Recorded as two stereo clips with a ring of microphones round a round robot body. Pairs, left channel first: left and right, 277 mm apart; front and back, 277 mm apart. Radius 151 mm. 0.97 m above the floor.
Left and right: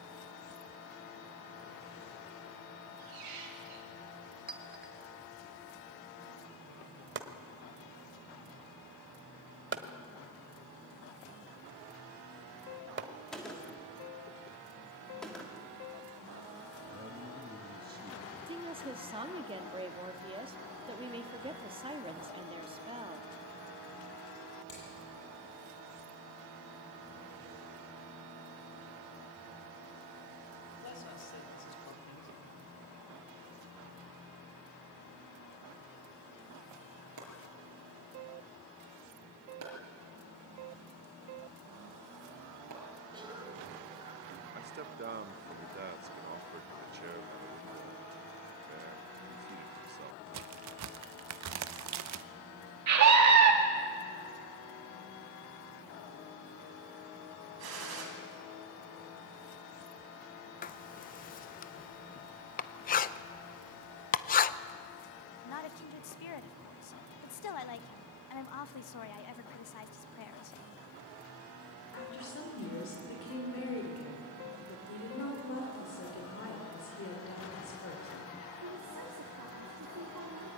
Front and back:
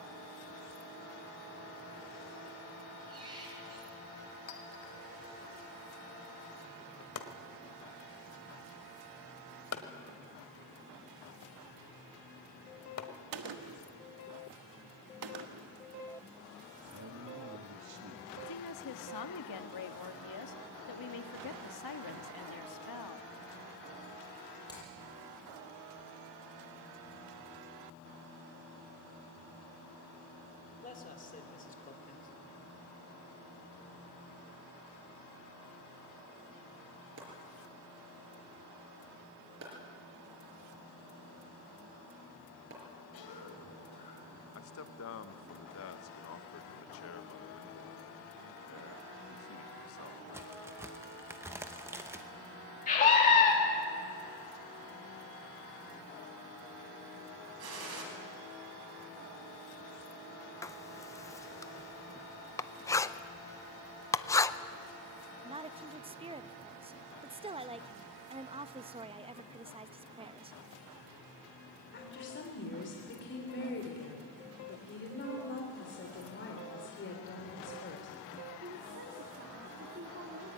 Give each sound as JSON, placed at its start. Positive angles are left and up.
{"t": 3.0, "sound": "a squeak", "azimuth_deg": -105, "distance_m": 3.0}
{"t": 4.5, "sound": "a clink", "azimuth_deg": -30, "distance_m": 1.5}
{"t": 7.2, "sound": "chopping", "azimuth_deg": -45, "distance_m": 1.4}
{"t": 13.3, "sound": "a gunshot", "azimuth_deg": 180, "distance_m": 1.6}
{"t": 16.9, "sound": "a man speaking", "azimuth_deg": -150, "distance_m": 1.3}
{"t": 18.5, "sound": "a woman speaking", "azimuth_deg": -20, "distance_m": 1.6}
{"t": 24.7, "sound": "hammering", "azimuth_deg": 75, "distance_m": 9.0}
{"t": 30.8, "sound": "a man speaking", "azimuth_deg": 60, "distance_m": 2.5}
{"t": 37.2, "sound": "chopping", "azimuth_deg": -125, "distance_m": 4.5}
{"t": 43.1, "sound": "a cough", "azimuth_deg": -15, "distance_m": 4.5}
{"t": 44.5, "sound": "a man speaking", "azimuth_deg": -40, "distance_m": 0.8}
{"t": 50.3, "sound": "a crack", "azimuth_deg": -100, "distance_m": 0.7}
{"t": 52.9, "sound": "a scream", "azimuth_deg": -65, "distance_m": 1.8}
{"t": 57.6, "sound": "a gunshot", "azimuth_deg": -135, "distance_m": 4.0}
{"t": 60.6, "sound": "writing", "azimuth_deg": 70, "distance_m": 0.6}
{"t": 65.4, "sound": "a woman speaking", "azimuth_deg": 110, "distance_m": 0.7}
{"t": 71.9, "sound": "a woman speaking", "azimuth_deg": 50, "distance_m": 3.5}
{"t": 78.6, "sound": "a woman speaking", "azimuth_deg": -130, "distance_m": 1.9}